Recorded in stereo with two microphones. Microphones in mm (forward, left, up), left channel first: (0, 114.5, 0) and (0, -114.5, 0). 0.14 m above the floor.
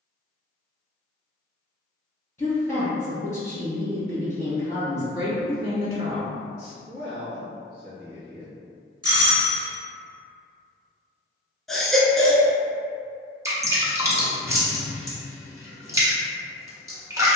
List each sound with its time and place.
2.4 s a woman speaking: 10° left (ahead or behind), 1.9 m
5.1 s a woman speaking: 20° right (ahead or behind), 1.3 m
6.9 s a man speaking: 10° left (ahead or behind), 2.0 m
9.0 s a doorbell: 20° right (ahead or behind), 1.9 m
11.7 s a baby crying: centre (ahead or behind), 0.6 m
13.4 s dripping: 15° right (ahead or behind), 0.9 m